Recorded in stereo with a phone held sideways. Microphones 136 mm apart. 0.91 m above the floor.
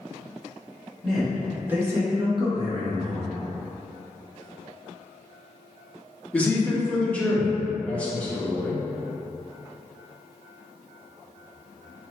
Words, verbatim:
Ned, they say you don't go there anymore. Is he fit for the journey? Asked Mister Lloyd.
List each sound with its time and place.
1.0 s a man speaking: 5° left (ahead or behind), 1.8 m; by 3.2 s 60° right (ahead or behind), 1.6 m
6.3 s a man speaking: 10° left (ahead or behind), 1.1 m